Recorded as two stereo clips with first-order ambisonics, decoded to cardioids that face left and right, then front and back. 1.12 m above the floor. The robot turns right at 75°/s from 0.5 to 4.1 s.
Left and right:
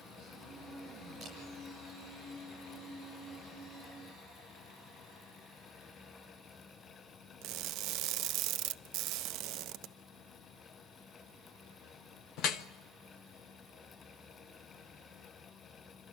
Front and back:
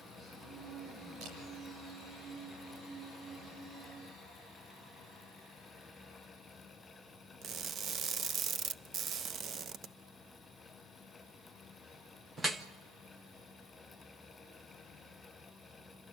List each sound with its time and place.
1.2 s a camera shutter: 135° right, 7 m; by 1.4 s 125° right, 7 m
7.4 s crushing: 125° right, 0.6 m
12.4 s dripping: 110° left, 0.9 m